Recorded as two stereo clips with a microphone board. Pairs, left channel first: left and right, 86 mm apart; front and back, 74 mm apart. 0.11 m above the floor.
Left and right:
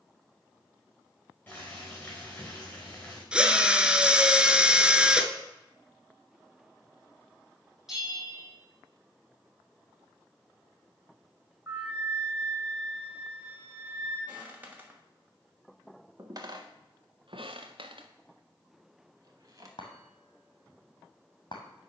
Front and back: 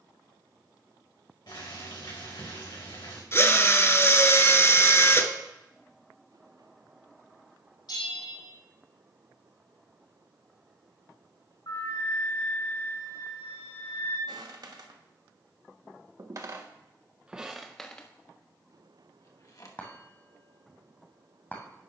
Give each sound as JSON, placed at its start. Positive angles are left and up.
{"t": 1.5, "sound": "boiling", "azimuth_deg": 15, "distance_m": 3.5}
{"t": 3.3, "sound": "a drill", "azimuth_deg": -20, "distance_m": 0.7}
{"t": 7.9, "sound": "a bell", "azimuth_deg": -5, "distance_m": 4.0}
{"t": 11.7, "sound": "a flute", "azimuth_deg": -25, "distance_m": 5.0}
{"t": 14.3, "sound": "footsteps", "azimuth_deg": -165, "distance_m": 2.0}
{"t": 19.8, "sound": "a chime", "azimuth_deg": 70, "distance_m": 1.9}